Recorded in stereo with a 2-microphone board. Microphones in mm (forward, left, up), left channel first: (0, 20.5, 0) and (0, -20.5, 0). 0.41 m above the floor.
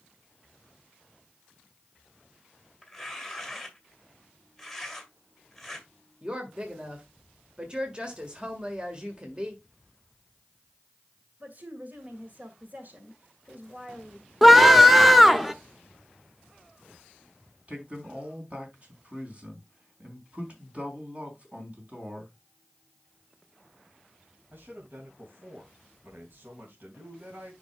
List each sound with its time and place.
2.8 s tearing paper: centre (ahead or behind), 2 m
6.2 s a woman speaking: 25° right (ahead or behind), 1.8 m
11.4 s a woman speaking: 45° right (ahead or behind), 1.9 m
14.4 s a scream: 5° right (ahead or behind), 0.9 m
17.7 s a man speaking: 35° right (ahead or behind), 4 m
24.5 s a man speaking: 55° right (ahead or behind), 3 m